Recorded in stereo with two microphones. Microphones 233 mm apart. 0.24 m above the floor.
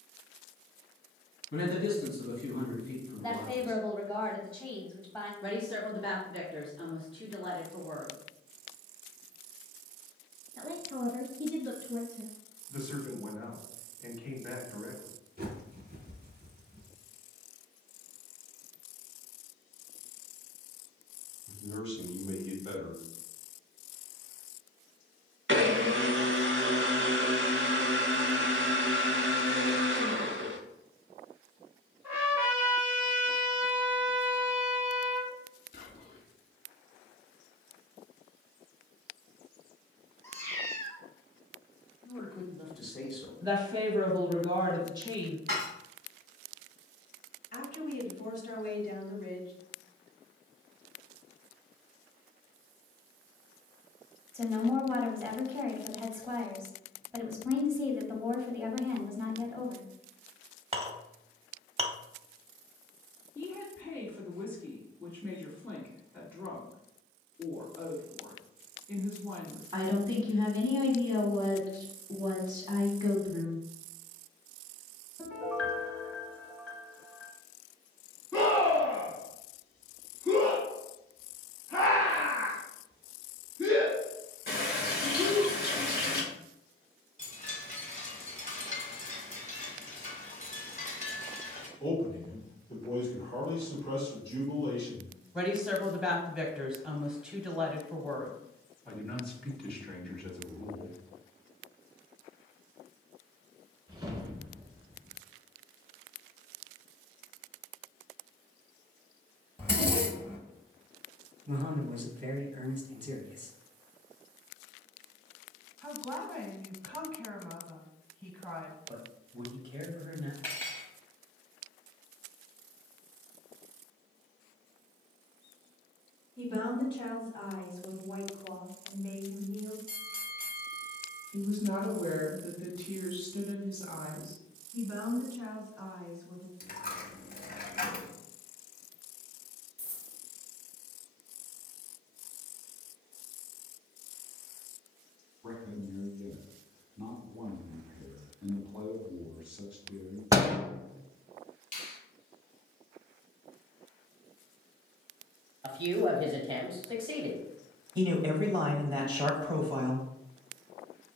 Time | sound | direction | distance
1.5 | a man speaking | 50° left (ahead or behind) | 1.7 m
3.2 | a woman speaking | 5° left (ahead or behind) | 1.5 m
5.4 | a woman speaking | 25° left (ahead or behind) | 1.4 m
10.6 | a woman speaking | 45° right (ahead or behind) | 1.4 m
12.7 | a man speaking | 5° right (ahead or behind) | 1.7 m
15.4 | a bird | 40° right (ahead or behind) | 0.9 m
21.5 | a man speaking | 25° left (ahead or behind) | 1.2 m
25.5 | a blender | 55° right (ahead or behind) | 0.6 m
32.0 | a trumpet | 10° right (ahead or behind) | 1.8 m
35.7 | whispering | 35° left (ahead or behind) | 1.9 m
40.2 | a cat meowing | 10° left (ahead or behind) | 0.7 m
42.0 | a man speaking | centre (ahead or behind) | 2 m
43.4 | a woman speaking | 20° right (ahead or behind) | 1.2 m
45.5 | dishes clattering | 45° right (ahead or behind) | 1.3 m
47.5 | a woman speaking | 40° left (ahead or behind) | 1.5 m
54.3 | a woman speaking | 10° right (ahead or behind) | 1.0 m
60.7 | a clink | 25° right (ahead or behind) | 0.5 m
63.4 | a woman speaking | 10° left (ahead or behind) | 2 m
69.7 | a woman speaking | 20° right (ahead or behind) | 1.6 m
75.2 | a piano | centre (ahead or behind) | 0.9 m
78.3 | a scream | 15° left (ahead or behind) | 2 m
84.5 | a running tap | 45° left (ahead or behind) | 2 m
87.2 | a chime | 30° left (ahead or behind) | 1.1 m
91.8 | a man speaking | 25° left (ahead or behind) | 2.0 m
95.3 | a woman speaking | 5° right (ahead or behind) | 1.0 m
98.8 | a man speaking | 5° left (ahead or behind) | 1.4 m
103.9 | a whoosh | 20° right (ahead or behind) | 1.0 m
109.6 | a zipper | 10° left (ahead or behind) | 0.7 m
111.5 | a man speaking | 30° right (ahead or behind) | 1.2 m
115.8 | a woman speaking | 5° left (ahead or behind) | 1.3 m
118.9 | a man speaking | 20° right (ahead or behind) | 1.0 m
120.4 | cutlery clinking | 10° left (ahead or behind) | 0.9 m
126.4 | a woman speaking | 25° left (ahead or behind) | 1.8 m
129.9 | a bell | 40° right (ahead or behind) | 0.8 m
131.3 | a woman speaking | 25° left (ahead or behind) | 1.0 m
134.7 | a woman speaking | 15° right (ahead or behind) | 2.0 m
136.6 | a dropped coin | 40° left (ahead or behind) | 0.7 m
139.8 | a dropped coin | 45° left (ahead or behind) | 1.8 m
145.4 | a man speaking | 5° right (ahead or behind) | 1.9 m
150.3 | a door slam | 15° right (ahead or behind) | 0.7 m
151.7 | a finger snap | 35° left (ahead or behind) | 1.6 m
155.6 | a man speaking | 20° right (ahead or behind) | 1.0 m
157.9 | a man speaking | 20° right (ahead or behind) | 1.0 m